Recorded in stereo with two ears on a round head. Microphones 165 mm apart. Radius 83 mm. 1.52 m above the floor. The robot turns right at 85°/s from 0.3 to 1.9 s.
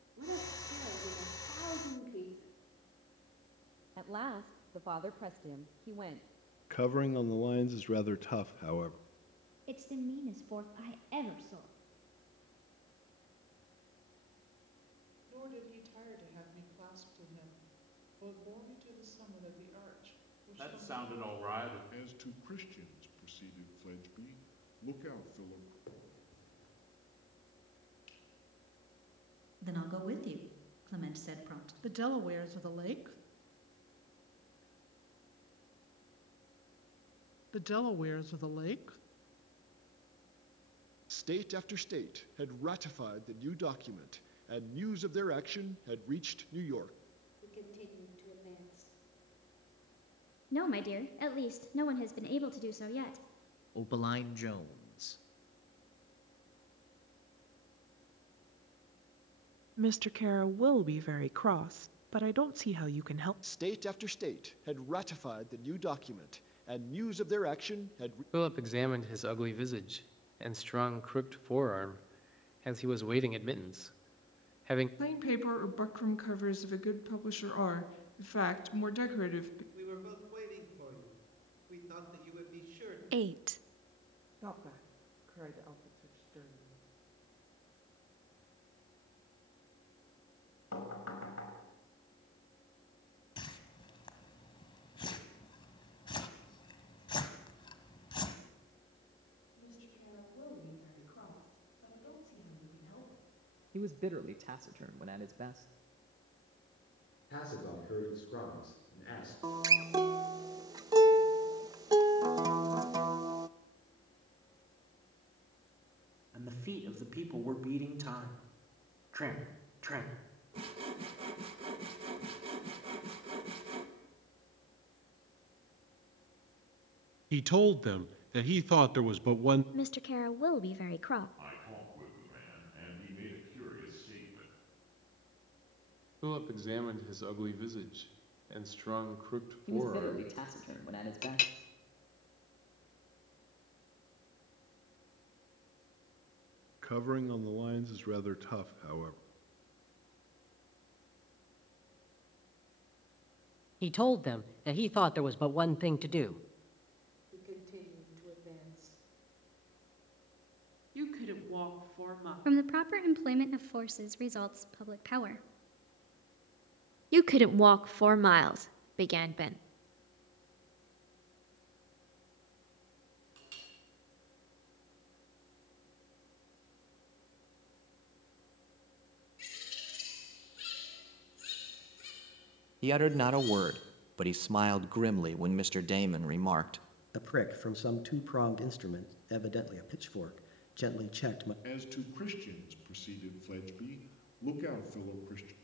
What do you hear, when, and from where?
0.2 s a woman speaking: 90° right, 3.5 m; by 2.5 s 45° left, 3.5 m
4.0 s a woman speaking: 30° right (ahead or behind), 0.9 m
6.7 s a man speaking: 40° left (ahead or behind), 0.7 m
9.7 s a woman speaking: 40° right (ahead or behind), 1.7 m
15.3 s a woman speaking: 35° right (ahead or behind), 5 m
20.6 s a man speaking: 15° right (ahead or behind), 4.5 m
21.9 s a man speaking: 70° left (ahead or behind), 3 m
25.9 s a finger snap: 80° left, 5 m
29.6 s a woman speaking: 60° right (ahead or behind), 3 m
31.8 s a woman speaking: 75° right (ahead or behind), 2 m
37.5 s a woman speaking: 80° left, 0.7 m
41.1 s a man speaking: 65° right (ahead or behind), 0.8 m
47.4 s a woman speaking: 35° left (ahead or behind), 5.5 m
50.5 s a woman speaking: 55° left (ahead or behind), 1.2 m
53.8 s a man speaking: 60° left (ahead or behind), 0.6 m
59.8 s a woman speaking: 70° right (ahead or behind), 0.5 m
63.4 s a man speaking: centre (ahead or behind), 0.7 m
68.3 s a man speaking: 5° right (ahead or behind), 0.9 m
75.0 s a woman speaking: 80° left, 2 m
79.7 s a man speaking: 50° right (ahead or behind), 5 m
83.1 s a woman speaking: 70° right (ahead or behind), 0.6 m
84.4 s a woman speaking: 15° right (ahead or behind), 2 m
90.7 s knocking: 85° left, 6 m
93.4 s a whoosh: 25° left (ahead or behind), 1.8 m
99.6 s a woman speaking: 70° left (ahead or behind), 9 m
103.7 s a man speaking: 40° right (ahead or behind), 1.0 m
107.3 s a man speaking: 60° left (ahead or behind), 5.5 m
109.4 s a guitar: 20° right (ahead or behind), 0.8 m
116.3 s a man speaking: 15° right (ahead or behind), 3.5 m
120.5 s sawing: 30° right (ahead or behind), 1.9 m
127.3 s a man speaking: 70° right (ahead or behind), 0.7 m
129.7 s a woman speaking: 60° left (ahead or behind), 0.8 m
131.4 s a man speaking: 25° right (ahead or behind), 9 m
136.2 s a man speaking: 25° right (ahead or behind), 1.7 m
139.7 s a man speaking: 35° left (ahead or behind), 2.5 m
141.2 s a clink: 45° left (ahead or behind), 1.0 m
146.8 s a man speaking: 70° right (ahead or behind), 0.9 m
153.8 s a man speaking: 10° left (ahead or behind), 0.7 m
157.3 s a woman speaking: 15° right (ahead or behind), 5.5 m
160.9 s a woman speaking: 70° right (ahead or behind), 3.5 m
162.4 s a woman speaking: 50° right (ahead or behind), 0.9 m
167.1 s a woman speaking: 60° right (ahead or behind), 0.6 m
173.4 s a clink: 75° right (ahead or behind), 9 m
179.4 s a bird: 80° left, 3.5 m
182.8 s a man speaking: 30° right (ahead or behind), 0.8 m
187.1 s a man speaking: 75° left (ahead or behind), 1.2 m
191.6 s a man speaking: 55° left (ahead or behind), 3.5 m